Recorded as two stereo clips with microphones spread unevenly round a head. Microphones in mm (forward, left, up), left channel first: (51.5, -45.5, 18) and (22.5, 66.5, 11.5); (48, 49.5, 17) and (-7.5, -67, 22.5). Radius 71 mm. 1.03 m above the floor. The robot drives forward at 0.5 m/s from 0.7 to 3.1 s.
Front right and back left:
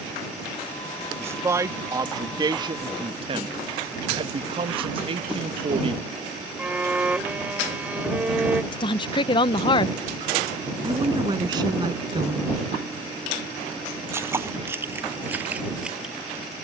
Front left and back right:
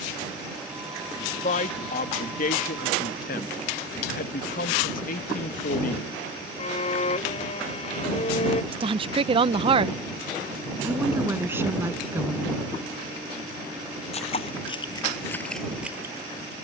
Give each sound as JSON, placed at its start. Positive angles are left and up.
{"t": 1.2, "sound": "a man speaking", "azimuth_deg": 35}
{"t": 6.6, "sound": "a violin", "azimuth_deg": 25}
{"t": 8.7, "sound": "a woman speaking", "azimuth_deg": -95}
{"t": 10.8, "sound": "a woman speaking", "azimuth_deg": 170}
{"t": 14.1, "sound": "footsteps", "azimuth_deg": 40}